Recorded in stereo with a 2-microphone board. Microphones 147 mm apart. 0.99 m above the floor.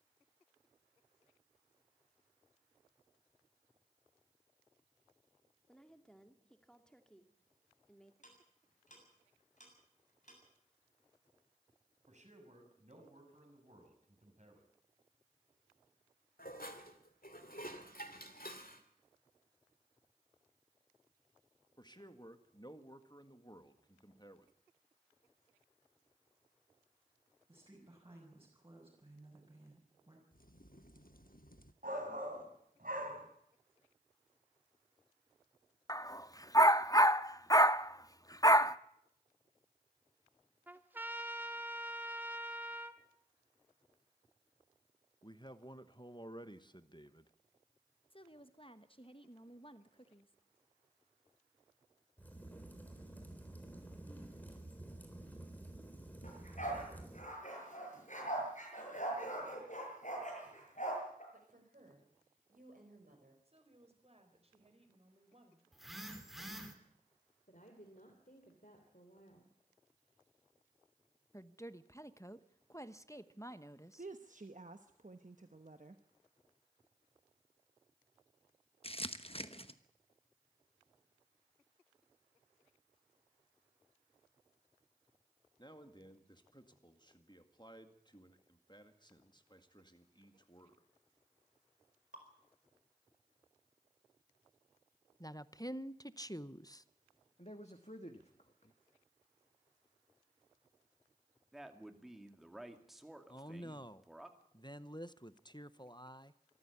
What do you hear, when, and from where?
5.7 s a woman speaking: 5° left (ahead or behind), 2 m
8.2 s ticking: 60° left (ahead or behind), 8 m
12.1 s a man speaking: 55° right (ahead or behind), 6 m
16.4 s dishes clattering: 85° left, 2.5 m
21.8 s a man speaking: 30° left (ahead or behind), 1.8 m
27.5 s a woman speaking: 40° right (ahead or behind), 6.5 m
30.3 s a crack: 80° left, 1.0 m
31.8 s a shout: 70° right (ahead or behind), 6.5 m
35.9 s a dog barking: 25° left (ahead or behind), 0.6 m
40.7 s a trumpet: 15° right (ahead or behind), 1.3 m
45.2 s a man speaking: 30° left (ahead or behind), 1.2 m
48.1 s a woman speaking: 40° left (ahead or behind), 1.1 m
52.2 s a crack: 10° left (ahead or behind), 4 m
56.2 s a dog barking: 55° left (ahead or behind), 8 m
61.3 s a woman speaking: 70° right (ahead or behind), 5.5 m
63.5 s a woman speaking: 45° right (ahead or behind), 4 m
65.7 s a phone buzzing: centre (ahead or behind), 2.5 m
67.5 s a woman speaking: 65° left (ahead or behind), 3 m
71.3 s a woman speaking: 20° left (ahead or behind), 1.1 m
74.0 s a woman speaking: 60° right (ahead or behind), 1.0 m
78.8 s crumpling: 40° left (ahead or behind), 1.0 m
85.6 s a man speaking: 30° left (ahead or behind), 2 m
92.1 s dripping: 75° right (ahead or behind), 4.5 m
95.2 s a woman speaking: 25° left (ahead or behind), 0.7 m
97.4 s a man speaking: 45° left (ahead or behind), 1.4 m
101.5 s a man speaking: centre (ahead or behind), 2 m
103.3 s a man speaking: 30° left (ahead or behind), 0.8 m